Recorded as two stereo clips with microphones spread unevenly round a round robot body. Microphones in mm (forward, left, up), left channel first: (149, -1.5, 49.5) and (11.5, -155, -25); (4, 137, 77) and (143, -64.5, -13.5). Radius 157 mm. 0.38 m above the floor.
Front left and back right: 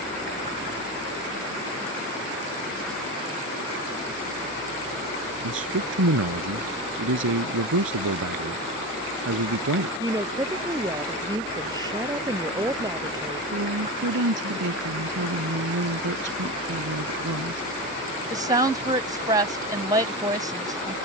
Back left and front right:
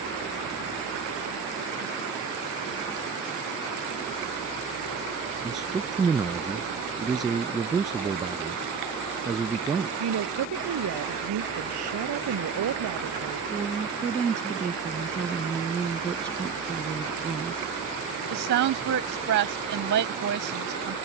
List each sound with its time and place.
5.4 s a man speaking: 140° right
10.0 s a woman speaking: 60° right
13.5 s a woman speaking: 145° right
18.3 s a woman speaking: 75° right